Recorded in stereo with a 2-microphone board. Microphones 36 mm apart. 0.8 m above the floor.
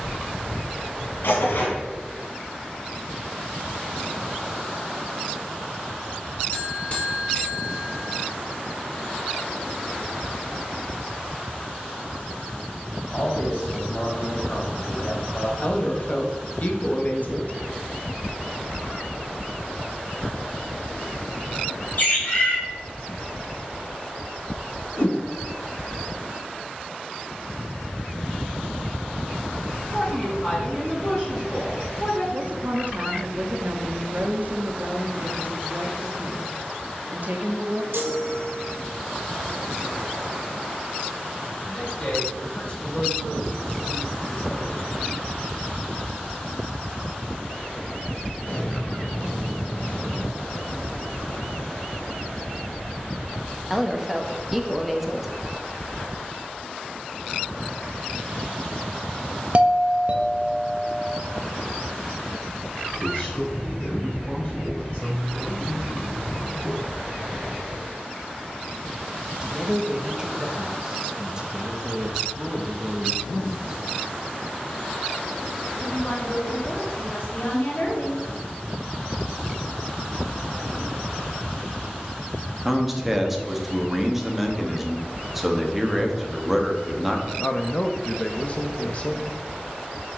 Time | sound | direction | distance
1.2 | tearing paper | 70° left (ahead or behind) | 1.5 m
6.5 | a buzzer | 35° left (ahead or behind) | 2 m
13.1 | a man speaking | 50° left (ahead or behind) | 3.5 m
15.6 | a woman speaking | 40° left (ahead or behind) | 1.0 m
22.0 | a bird | 50° left (ahead or behind) | 3 m
25.0 | a whoosh | 70° left (ahead or behind) | 2 m
29.9 | a woman speaking | 15° left (ahead or behind) | 2.5 m
32.3 | a woman speaking | 55° right (ahead or behind) | 0.9 m
37.9 | a chime | 85° right | 0.8 m
41.7 | a man speaking | 30° left (ahead or behind) | 2.5 m
48.5 | an explosion | 45° left (ahead or behind) | 1.8 m
53.7 | a woman speaking | 5° right (ahead or behind) | 0.8 m
59.5 | a doorbell | 35° right (ahead or behind) | 0.9 m
62.9 | a man speaking | 35° left (ahead or behind) | 3.5 m
69.4 | a man speaking | 20° right (ahead or behind) | 0.8 m
75.8 | a woman speaking | 60° left (ahead or behind) | 1.9 m
82.7 | a man speaking | 5° right (ahead or behind) | 1.0 m
87.4 | a man speaking | 35° left (ahead or behind) | 0.5 m